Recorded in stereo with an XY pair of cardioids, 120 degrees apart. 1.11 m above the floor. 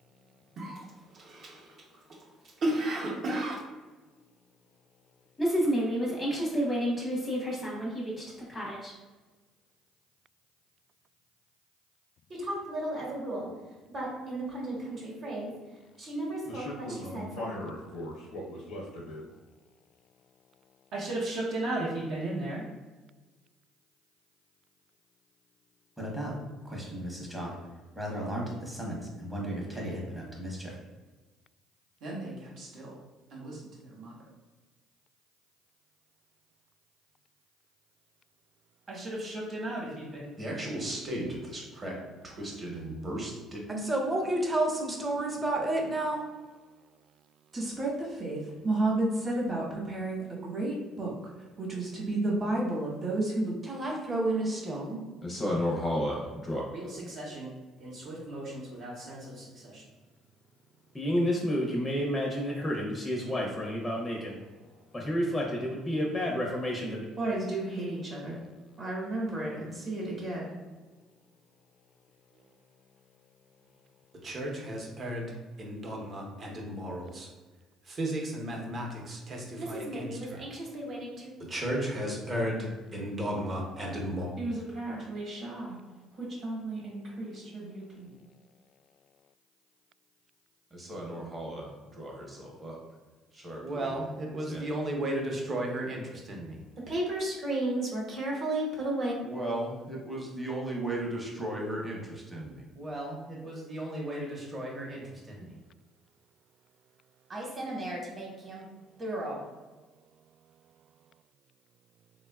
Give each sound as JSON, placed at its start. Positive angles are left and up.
{"t": 0.6, "sound": "a cough", "azimuth_deg": -45, "distance_m": 0.7}
{"t": 5.4, "sound": "a woman speaking", "azimuth_deg": 20, "distance_m": 0.6}
{"t": 12.3, "sound": "a woman speaking", "azimuth_deg": -50, "distance_m": 0.9}
{"t": 16.4, "sound": "a man speaking", "azimuth_deg": 70, "distance_m": 0.5}
{"t": 20.9, "sound": "a man speaking", "azimuth_deg": -70, "distance_m": 0.6}
{"t": 26.0, "sound": "a man speaking", "azimuth_deg": -10, "distance_m": 0.7}
{"t": 32.0, "sound": "a woman speaking", "azimuth_deg": -65, "distance_m": 1.0}
{"t": 38.9, "sound": "a man speaking", "azimuth_deg": -30, "distance_m": 1.0}
{"t": 40.4, "sound": "a man speaking", "azimuth_deg": -25, "distance_m": 0.9}
{"t": 43.7, "sound": "a woman speaking", "azimuth_deg": -15, "distance_m": 0.6}
{"t": 47.5, "sound": "a woman speaking", "azimuth_deg": -30, "distance_m": 1.1}
{"t": 53.6, "sound": "a woman speaking", "azimuth_deg": -20, "distance_m": 0.7}
{"t": 55.2, "sound": "a man speaking", "azimuth_deg": 25, "distance_m": 0.5}
{"t": 56.7, "sound": "a man speaking", "azimuth_deg": -65, "distance_m": 0.8}
{"t": 61.0, "sound": "a man speaking", "azimuth_deg": 10, "distance_m": 0.5}
{"t": 67.2, "sound": "a woman speaking", "azimuth_deg": -40, "distance_m": 1.0}
{"t": 74.1, "sound": "a man speaking", "azimuth_deg": -40, "distance_m": 0.7}
{"t": 79.6, "sound": "a woman speaking", "azimuth_deg": -40, "distance_m": 0.7}
{"t": 81.4, "sound": "a man speaking", "azimuth_deg": -30, "distance_m": 0.7}
{"t": 84.4, "sound": "a woman speaking", "azimuth_deg": -40, "distance_m": 1.0}
{"t": 90.7, "sound": "a man speaking", "azimuth_deg": -20, "distance_m": 0.8}
{"t": 93.6, "sound": "a man speaking", "azimuth_deg": -30, "distance_m": 0.6}
{"t": 96.8, "sound": "a woman speaking", "azimuth_deg": -45, "distance_m": 0.9}
{"t": 99.2, "sound": "a man speaking", "azimuth_deg": -10, "distance_m": 0.7}
{"t": 102.8, "sound": "a man speaking", "azimuth_deg": -20, "distance_m": 0.7}
{"t": 107.3, "sound": "a woman speaking", "azimuth_deg": -25, "distance_m": 1.0}